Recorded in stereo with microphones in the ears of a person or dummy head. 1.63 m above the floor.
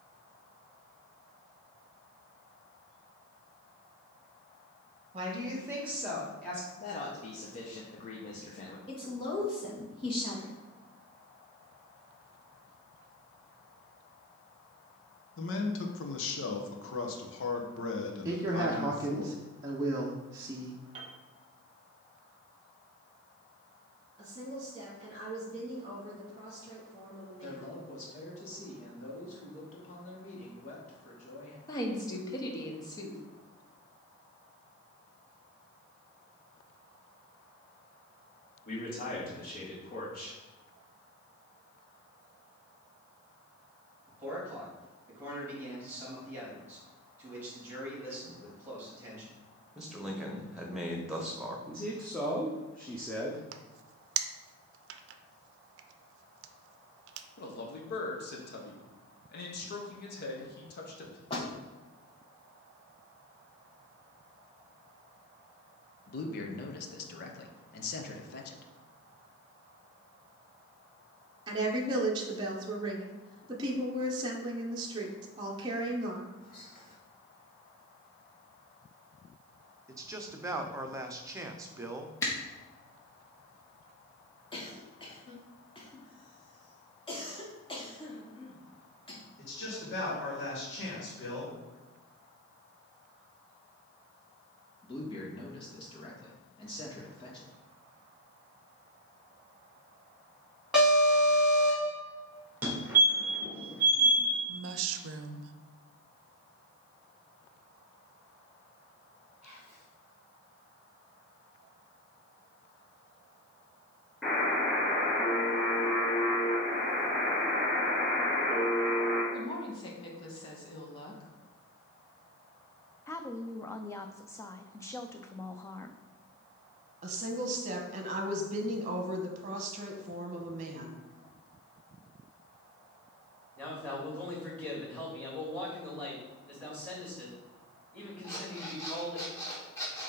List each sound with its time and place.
5.1 s a woman speaking: 35° right (ahead or behind), 1.6 m; by 6.7 s 15° left (ahead or behind), 2 m
6.8 s a man speaking: 40° left (ahead or behind), 0.9 m
8.9 s a woman speaking: 30° left (ahead or behind), 1.8 m
15.4 s a man speaking: 75° left (ahead or behind), 1.2 m
18.2 s a man speaking: 20° right (ahead or behind), 0.8 m
20.9 s a piano: 35° right (ahead or behind), 1.2 m
24.2 s a woman speaking: 25° right (ahead or behind), 2.5 m
27.4 s a man speaking: 45° left (ahead or behind), 1.9 m
31.7 s a woman speaking: 25° left (ahead or behind), 1.2 m
38.6 s a man speaking: 50° left (ahead or behind), 2.5 m
44.1 s a man speaking: 15° right (ahead or behind), 3 m
49.8 s a man speaking: 5° right (ahead or behind), 1.2 m
51.7 s a man speaking: 5° left (ahead or behind), 0.7 m
53.5 s a crack: 70° right (ahead or behind), 0.6 m
57.4 s a man speaking: 55° left (ahead or behind), 1.3 m
61.3 s a door slam: 30° left (ahead or behind), 1.6 m
66.1 s a man speaking: 55° left (ahead or behind), 1.1 m
71.5 s a woman speaking: 25° right (ahead or behind), 0.9 m
76.4 s whispering: 55° left (ahead or behind), 3 m
79.9 s a man speaking: 20° right (ahead or behind), 0.6 m
82.2 s a camera shutter: 20° left (ahead or behind), 1.2 m
84.5 s a cough: 25° left (ahead or behind), 1.5 m
89.4 s a man speaking: 75° left (ahead or behind), 2 m
94.8 s a man speaking: 30° left (ahead or behind), 1.9 m
100.7 s an alarm: 5° right (ahead or behind), 1.8 m
102.6 s a fire alarm: 10° right (ahead or behind), 1.7 m
104.5 s a woman speaking: 85° right, 0.6 m
109.4 s whispering: 5° right (ahead or behind), 1.1 m
114.2 s a buzzer: centre (ahead or behind), 3 m
119.3 s a woman speaking: 30° left (ahead or behind), 1.6 m
123.1 s a woman speaking: 15° left (ahead or behind), 0.5 m
127.0 s a woman speaking: 45° right (ahead or behind), 1.1 m
133.6 s a man speaking: 10° left (ahead or behind), 2.0 m
138.2 s an alarm clock: 20° left (ahead or behind), 1.8 m